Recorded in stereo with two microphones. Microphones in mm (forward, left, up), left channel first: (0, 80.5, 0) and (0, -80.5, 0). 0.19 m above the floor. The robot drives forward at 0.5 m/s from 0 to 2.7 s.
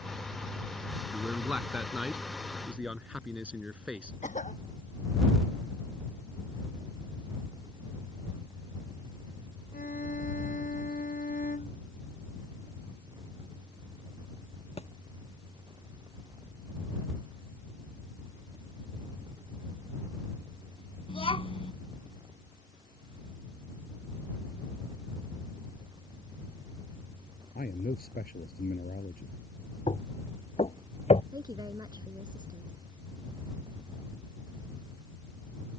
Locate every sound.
1.1 s a man speaking: 10° right (ahead or behind); by 4.1 s 5° right (ahead or behind)
4.2 s a cough: 50° left (ahead or behind)
9.7 s a violin: 65° left (ahead or behind)
14.8 s a thud: 40° left (ahead or behind)
21.1 s a child speaking: 35° left (ahead or behind)
27.6 s a man speaking: 70° left (ahead or behind)
29.9 s knocking: 40° left (ahead or behind)
31.3 s a woman speaking: 25° right (ahead or behind)